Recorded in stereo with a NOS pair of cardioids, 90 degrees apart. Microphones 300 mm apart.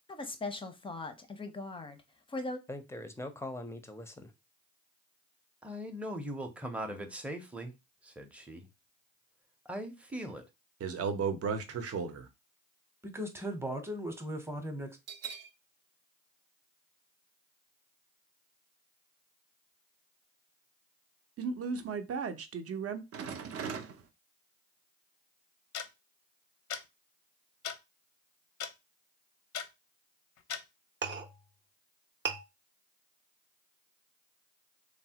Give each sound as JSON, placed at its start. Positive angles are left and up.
{"t": 0.1, "sound": "a woman speaking", "azimuth_deg": 15, "distance_m": 0.6}
{"t": 2.7, "sound": "a man speaking", "azimuth_deg": 10, "distance_m": 0.5}
{"t": 5.6, "sound": "a man speaking", "azimuth_deg": -5, "distance_m": 0.6}
{"t": 10.8, "sound": "a man speaking", "azimuth_deg": -55, "distance_m": 0.7}
{"t": 13.0, "sound": "a man speaking", "azimuth_deg": -10, "distance_m": 0.7}
{"t": 15.1, "sound": "a bell", "azimuth_deg": -55, "distance_m": 0.6}
{"t": 21.4, "sound": "a woman speaking", "azimuth_deg": -50, "distance_m": 0.6}
{"t": 23.1, "sound": "a rattle", "azimuth_deg": -50, "distance_m": 0.5}
{"t": 25.7, "sound": "ticking", "azimuth_deg": 65, "distance_m": 0.5}
{"t": 31.0, "sound": "a clink", "azimuth_deg": -35, "distance_m": 0.7}